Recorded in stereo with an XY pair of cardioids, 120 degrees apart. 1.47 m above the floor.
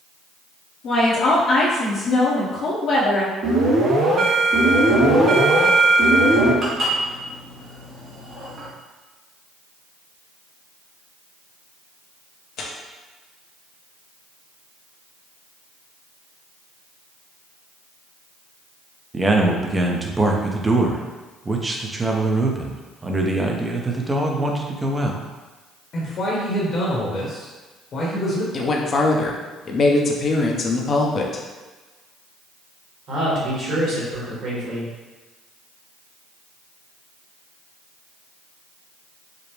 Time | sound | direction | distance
0.8 | a woman speaking | 65° left | 1.1 m
3.4 | an alarm | 60° right | 1.2 m
6.6 | dishes clattering | 40° right | 1.9 m
12.6 | tearing paper | 70° left | 0.7 m
19.1 | a man speaking | 15° right | 0.6 m
25.9 | a man speaking | 45° left | 1.1 m
28.5 | a woman speaking | 40° left | 0.7 m
33.1 | a man speaking | 55° right | 1.9 m